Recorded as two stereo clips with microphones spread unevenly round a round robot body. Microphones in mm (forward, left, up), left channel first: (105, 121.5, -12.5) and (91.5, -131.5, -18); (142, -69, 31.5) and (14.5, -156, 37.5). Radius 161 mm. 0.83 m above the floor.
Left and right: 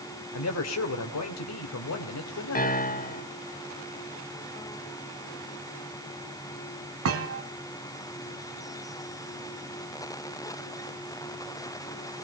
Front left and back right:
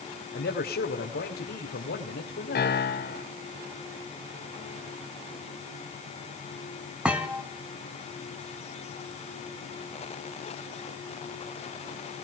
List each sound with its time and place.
0.3 s a man speaking: 70° left, 2.5 m
2.5 s a piano: 30° left, 1.6 m
7.0 s a thud: 65° right, 3.5 m